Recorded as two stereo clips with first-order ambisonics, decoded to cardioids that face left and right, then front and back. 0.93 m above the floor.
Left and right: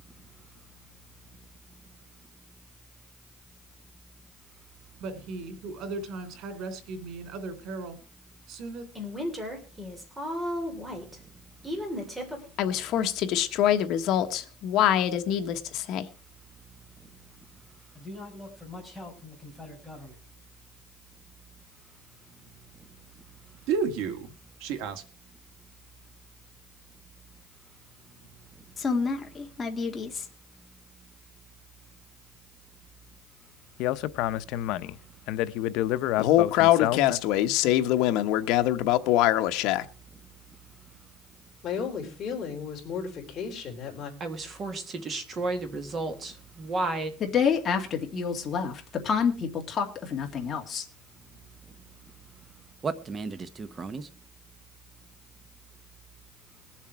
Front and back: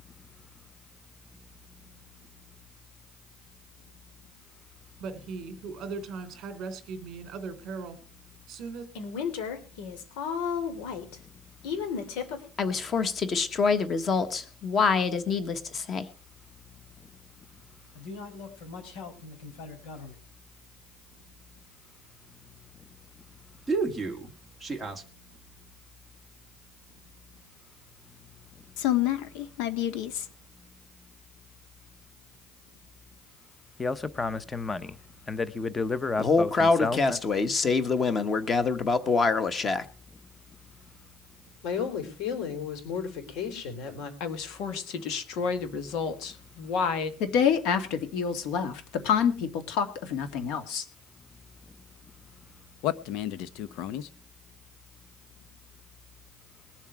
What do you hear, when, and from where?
5.0 s a woman speaking: 130° right, 3 m
8.9 s a woman speaking: 5° right, 3 m
12.6 s a woman speaking: 60° left, 1.3 m
17.9 s a man speaking: 10° right, 4.5 m
23.7 s a man speaking: 95° right, 1.9 m
28.8 s a woman speaking: 15° left, 1.6 m
33.8 s a man speaking: 75° left, 0.7 m
36.2 s a man speaking: 70° left, 1.1 m
41.6 s a woman speaking: 30° left, 4 m
44.2 s a woman speaking: 30° right, 1.9 m
47.2 s a woman speaking: 25° left, 2.5 m
52.8 s a man speaking: 20° right, 0.7 m